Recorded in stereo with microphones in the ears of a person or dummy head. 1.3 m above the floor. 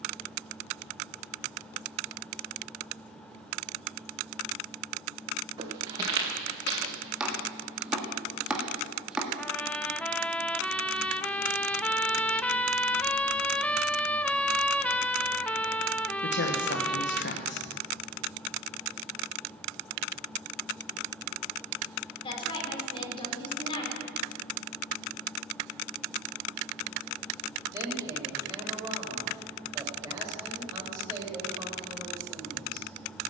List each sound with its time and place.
5.6 s footsteps: 25° right (ahead or behind), 4 m; by 6.9 s 20° right (ahead or behind), 5.5 m
7.2 s chopping: 5° right (ahead or behind), 1.6 m
9.4 s a trumpet: 10° left (ahead or behind), 0.7 m
16.2 s a woman speaking: 50° left (ahead or behind), 1.4 m
22.2 s a woman speaking: 35° left (ahead or behind), 4.5 m
27.7 s a woman speaking: 15° right (ahead or behind), 6.5 m